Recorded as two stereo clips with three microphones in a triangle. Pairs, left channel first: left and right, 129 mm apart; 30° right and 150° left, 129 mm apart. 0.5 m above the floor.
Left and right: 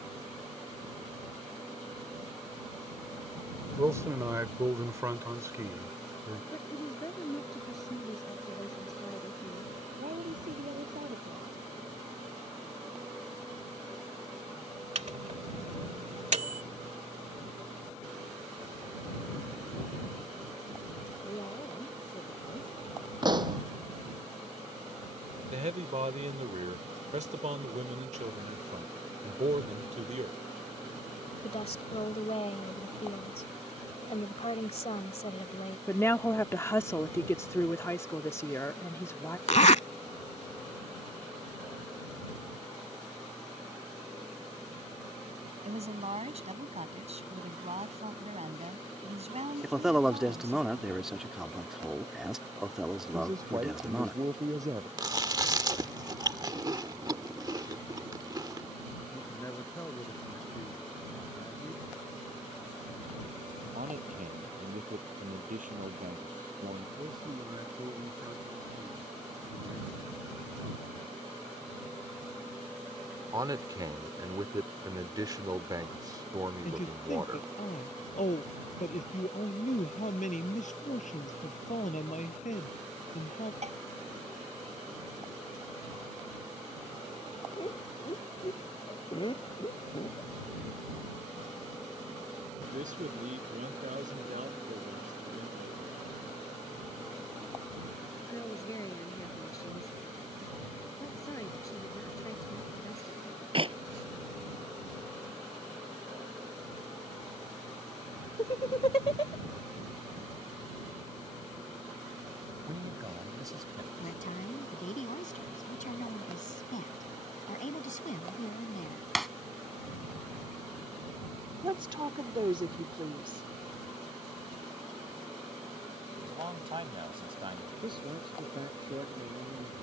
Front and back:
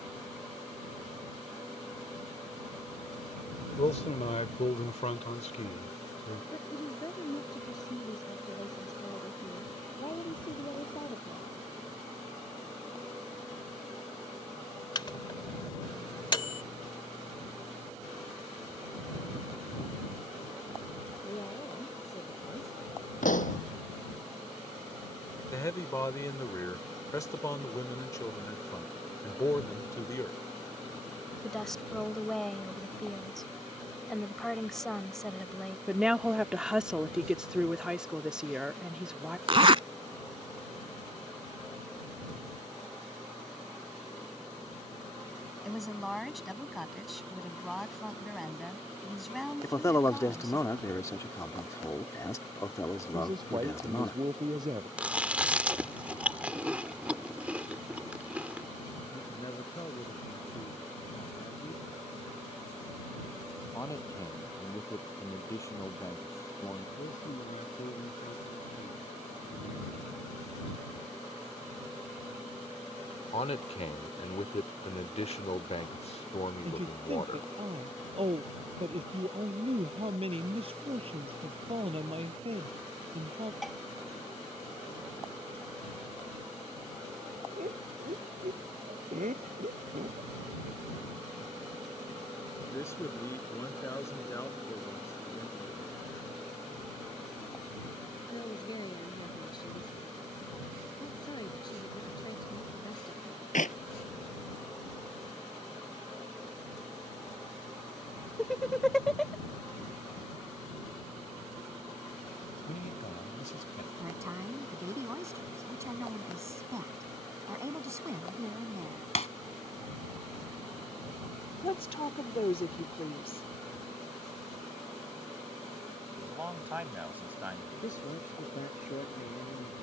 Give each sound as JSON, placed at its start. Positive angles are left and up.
{"t": 3.8, "sound": "a man speaking", "azimuth_deg": -25}
{"t": 6.5, "sound": "a woman speaking", "azimuth_deg": 30}
{"t": 10.0, "sound": "a woman speaking", "azimuth_deg": -85}
{"t": 14.9, "sound": "a microwave", "azimuth_deg": -80}
{"t": 21.2, "sound": "a woman speaking", "azimuth_deg": 35}
{"t": 23.2, "sound": "a pop", "azimuth_deg": -35}
{"t": 25.5, "sound": "a man speaking", "azimuth_deg": -90}
{"t": 31.4, "sound": "a woman speaking", "azimuth_deg": 55}
{"t": 35.9, "sound": "a woman speaking", "azimuth_deg": 80}
{"t": 39.5, "sound": "a zipper", "azimuth_deg": 110}
{"t": 45.6, "sound": "a woman speaking", "azimuth_deg": -120}
{"t": 49.6, "sound": "a man speaking", "azimuth_deg": -10}
{"t": 53.1, "sound": "a man speaking", "azimuth_deg": -155}
{"t": 55.0, "sound": "chewing", "azimuth_deg": -135}
{"t": 59.1, "sound": "a man speaking", "azimuth_deg": 25}
{"t": 63.7, "sound": "a man speaking", "azimuth_deg": -95}
{"t": 67.0, "sound": "a man speaking", "azimuth_deg": -30}
{"t": 73.3, "sound": "a man speaking", "azimuth_deg": -40}
{"t": 76.6, "sound": "a man speaking", "azimuth_deg": 110}
{"t": 83.6, "sound": "dishes clattering", "azimuth_deg": -120}
{"t": 87.5, "sound": "laughter", "azimuth_deg": 140}
{"t": 92.7, "sound": "a man speaking", "azimuth_deg": -100}
{"t": 98.2, "sound": "a woman speaking", "azimuth_deg": 25}
{"t": 103.5, "sound": "a clap", "azimuth_deg": -45}
{"t": 108.4, "sound": "laughter", "azimuth_deg": 55}
{"t": 112.7, "sound": "a man speaking", "azimuth_deg": -30}
{"t": 114.0, "sound": "a woman speaking", "azimuth_deg": 80}
{"t": 119.2, "sound": "breaking glass", "azimuth_deg": 0}
{"t": 121.6, "sound": "a woman speaking", "azimuth_deg": -55}
{"t": 126.2, "sound": "a man speaking", "azimuth_deg": -135}
{"t": 127.8, "sound": "a man speaking", "azimuth_deg": -35}